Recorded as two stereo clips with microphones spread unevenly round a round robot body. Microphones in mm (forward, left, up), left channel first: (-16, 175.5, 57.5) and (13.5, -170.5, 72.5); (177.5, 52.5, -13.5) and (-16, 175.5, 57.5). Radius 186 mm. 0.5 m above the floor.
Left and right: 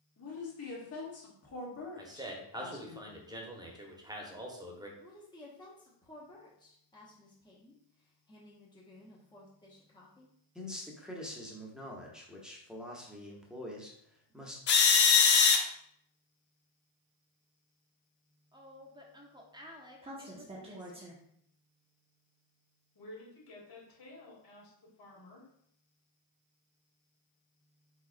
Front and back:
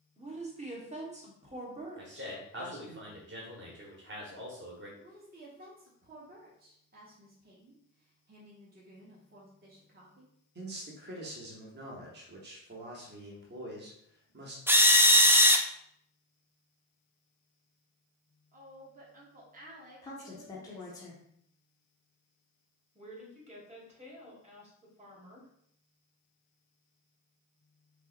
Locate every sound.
0.2 s a woman speaking: 80° left, 1.7 m
2.0 s a man speaking: 165° right, 0.9 m
5.0 s a woman speaking: 140° left, 1.0 m
10.6 s a man speaking: 175° right, 1.0 m
14.7 s a drill: 50° left, 0.6 m
18.5 s a woman speaking: 155° right, 0.9 m
20.0 s a woman speaking: 20° right, 0.9 m
22.9 s a woman speaking: 80° left, 2 m